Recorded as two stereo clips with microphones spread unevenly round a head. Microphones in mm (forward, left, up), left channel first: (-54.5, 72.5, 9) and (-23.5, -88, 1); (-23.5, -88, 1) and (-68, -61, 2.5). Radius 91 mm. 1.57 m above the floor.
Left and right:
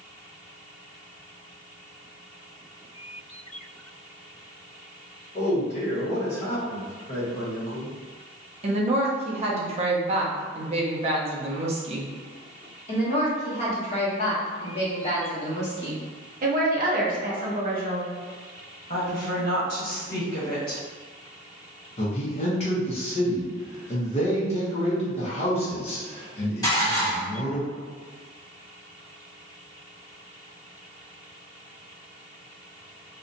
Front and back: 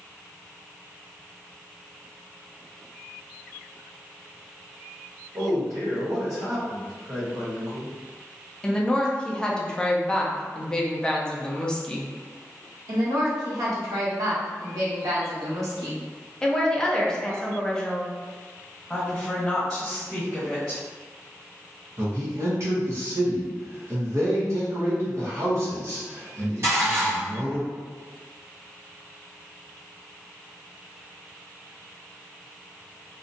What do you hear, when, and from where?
5.3 s a man speaking: 145° left, 1.2 m
8.6 s a woman speaking: 95° right, 0.5 m
12.9 s a woman speaking: 155° left, 1.2 m
16.4 s a woman speaking: 105° right, 0.8 m
18.9 s a woman speaking: 60° left, 1.0 m
22.0 s a man speaking: 145° left, 0.6 m
26.6 s dishes clattering: 165° left, 1.6 m